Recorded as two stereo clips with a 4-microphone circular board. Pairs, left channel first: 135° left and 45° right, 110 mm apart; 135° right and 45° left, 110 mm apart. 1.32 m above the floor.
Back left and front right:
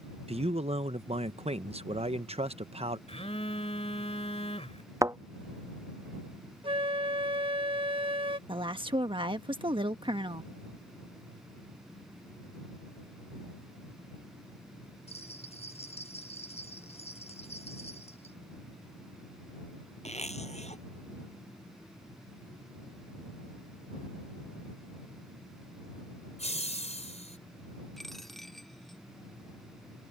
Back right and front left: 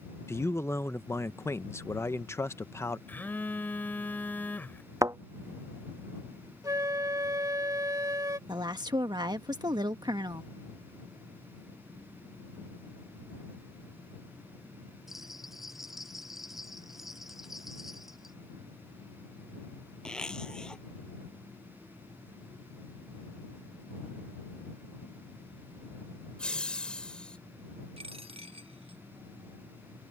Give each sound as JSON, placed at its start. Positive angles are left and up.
{"t": 0.3, "sound": "a man speaking", "azimuth_deg": -70}
{"t": 3.1, "sound": "a phone buzzing", "azimuth_deg": 155}
{"t": 5.0, "sound": "a thud", "azimuth_deg": 0}
{"t": 6.6, "sound": "a flute", "azimuth_deg": -10}
{"t": 8.5, "sound": "a woman speaking", "azimuth_deg": -5}
{"t": 15.1, "sound": "a bell", "azimuth_deg": 135}
{"t": 20.1, "sound": "a zipper", "azimuth_deg": 145}
{"t": 26.4, "sound": "laughter", "azimuth_deg": 145}
{"t": 28.0, "sound": "a dropped coin", "azimuth_deg": 50}